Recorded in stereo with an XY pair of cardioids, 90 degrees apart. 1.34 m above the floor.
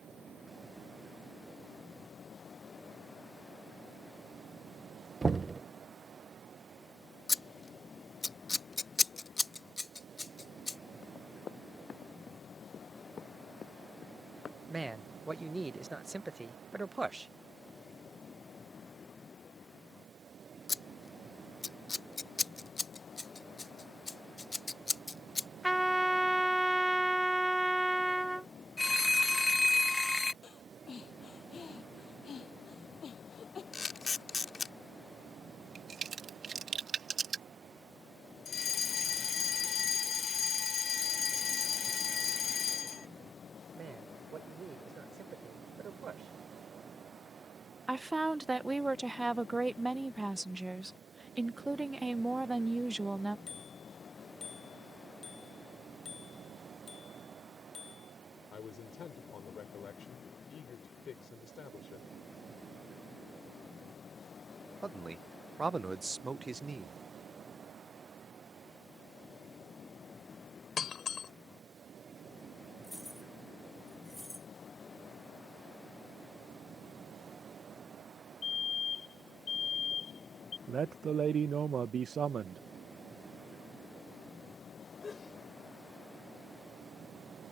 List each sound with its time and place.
5.2 s knocking: 25° right
7.3 s scissors: 25° left
11.0 s running footsteps: 55° left
14.7 s a man speaking: 15° right
20.7 s scissors: 30° left
25.6 s a trumpet: 5° right
28.8 s a phone ringing: 25° left
30.4 s breathing: 55° left
33.7 s a camera shutter: 45° left
35.8 s a crack: 45° right
38.5 s a fire alarm: 60° left
43.7 s a man speaking: 55° right
47.9 s a woman speaking: 10° right
53.5 s a bicycle bell: 55° left
58.5 s a man speaking: 65° left
64.8 s a man speaking: 25° right
70.8 s breaking glass: 60° left
72.8 s keys jangling: 5° left
78.4 s a fire alarm: 55° left
80.7 s a man speaking: 50° right
85.0 s a sneeze: 40° left